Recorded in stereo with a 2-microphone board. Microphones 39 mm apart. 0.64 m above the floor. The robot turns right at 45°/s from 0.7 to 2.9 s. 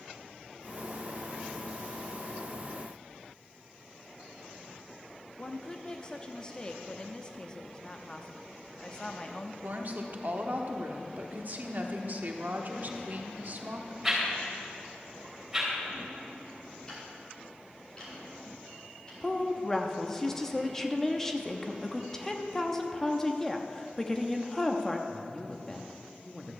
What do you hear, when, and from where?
5.4 s a woman speaking: 20° left (ahead or behind), 0.7 m
9.6 s a woman speaking: 50° right (ahead or behind), 1.2 m
14.0 s a whoosh: 5° right (ahead or behind), 3.5 m
16.9 s ticking: 30° left (ahead or behind), 4.5 m
19.2 s a woman speaking: 10° left (ahead or behind), 0.8 m
25.1 s a man speaking: 15° left (ahead or behind), 1.0 m